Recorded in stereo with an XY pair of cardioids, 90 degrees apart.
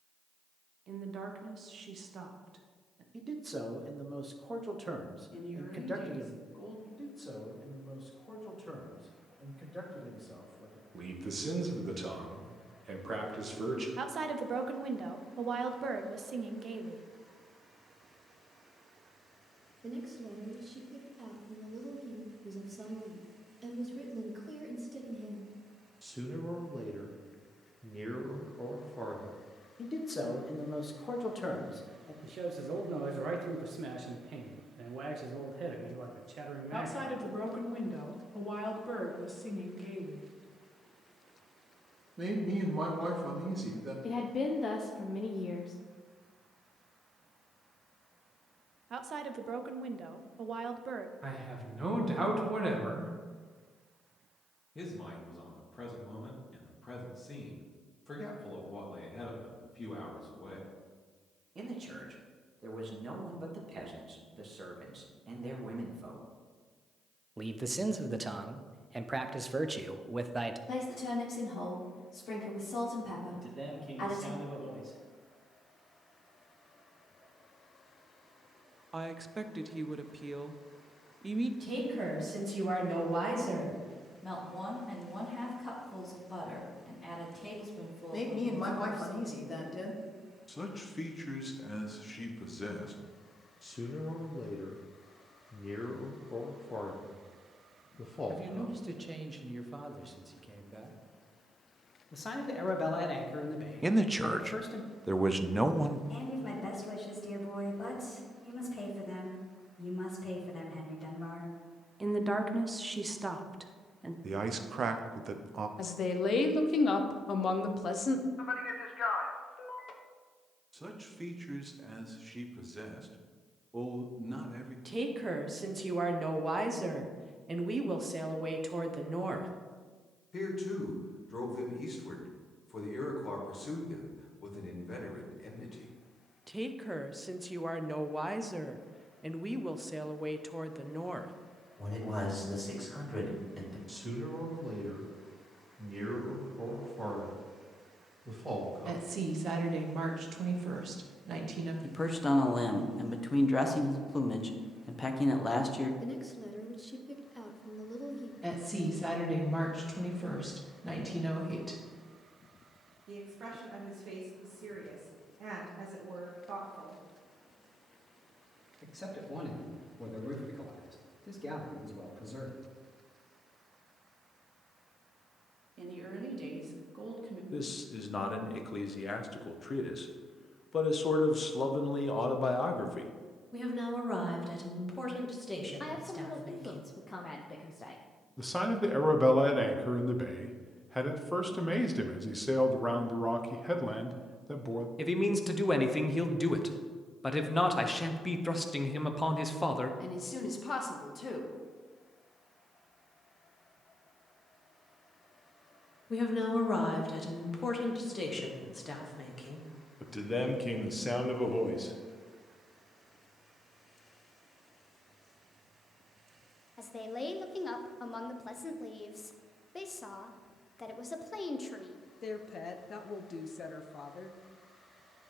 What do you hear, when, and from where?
0.9 s a woman speaking: 65° right, 1.0 m
3.1 s a man speaking: 30° right, 0.9 m
5.3 s a woman speaking: 65° left, 1.3 m
6.8 s a man speaking: 10° left, 2.5 m
10.9 s a man speaking: 50° right, 1.3 m
14.0 s a woman speaking: 60° right, 0.6 m
19.8 s a woman speaking: 25° right, 2 m
26.0 s a man speaking: 10° right, 0.9 m
29.8 s a man speaking: 35° left, 1.3 m
32.2 s a man speaking: 65° right, 0.7 m
36.7 s a woman speaking: 10° left, 1.8 m
42.2 s a woman speaking: 25° right, 1.9 m
44.0 s a woman speaking: 45° left, 0.6 m
48.9 s a woman speaking: 60° right, 0.6 m
51.2 s a man speaking: 35° right, 1.5 m
54.8 s a man speaking: 30° left, 1.5 m
61.5 s a man speaking: 50° right, 1.4 m
67.4 s a man speaking: 20° right, 0.6 m
70.7 s a woman speaking: 70° left, 1.3 m
73.3 s a man speaking: 45° right, 2.5 m
78.9 s a woman speaking: 25° right, 0.6 m
81.6 s a woman speaking: 60° right, 2 m
84.2 s a woman speaking: 15° left, 2.0 m
88.1 s a woman speaking: 30° left, 1.4 m
90.5 s a man speaking: 25° left, 1.1 m
93.6 s a man speaking: 30° left, 0.7 m
98.3 s a man speaking: 20° right, 0.9 m
102.1 s a man speaking: 35° left, 1.1 m
103.8 s a man speaking: 10° right, 0.5 m
106.1 s a woman speaking: 45° left, 1.9 m
112.0 s a woman speaking: 20° right, 0.8 m
114.2 s a man speaking: 55° right, 0.6 m
115.8 s a woman speaking: 55° left, 0.7 m
118.4 s a man speaking: 65° left, 1.0 m
120.7 s a man speaking: 20° right, 1.0 m
124.8 s a woman speaking: 30° right, 0.9 m
130.3 s a man speaking: 50° left, 1.7 m
136.5 s a woman speaking: 5° right, 0.6 m
141.8 s a man speaking: 25° left, 2.5 m
143.9 s a man speaking: 20° right, 2.5 m
148.8 s a woman speaking: 65° right, 1.0 m
151.8 s a man speaking: 25° left, 0.9 m
156.0 s a woman speaking: 5° right, 0.9 m
158.4 s a woman speaking: 10° right, 2 m
163.1 s a woman speaking: 65° right, 1.2 m
168.8 s a man speaking: 15° left, 2 m
175.8 s a woman speaking: 55° right, 1.6 m
177.5 s a man speaking: 45° left, 0.8 m
183.5 s a woman speaking: 10° left, 1.6 m
185.8 s a woman speaking: 25° left, 0.6 m
188.4 s a man speaking: straight ahead, 0.8 m
195.0 s a man speaking: 15° left, 0.8 m
200.0 s a woman speaking: 45° left, 1.0 m
206.1 s a woman speaking: 35° left, 1.4 m
210.0 s a man speaking: 15° left, 1.0 m
216.8 s a woman speaking: 30° left, 0.7 m
222.2 s a woman speaking: 55° left, 0.5 m